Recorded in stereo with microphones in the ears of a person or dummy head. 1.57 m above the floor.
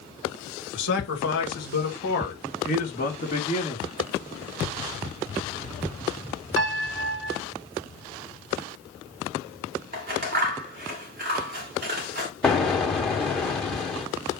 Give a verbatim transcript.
The sacrifice is but a part. It is but the beginning.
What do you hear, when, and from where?
0.7 s a man speaking: 60° left (ahead or behind), 2 m; by 3.9 s 35° left (ahead or behind), 3 m
6.6 s a piano: 75° right (ahead or behind), 1.2 m
9.9 s scissors: 55° right (ahead or behind), 1.5 m
12.4 s an explosion: 5° left (ahead or behind), 1.6 m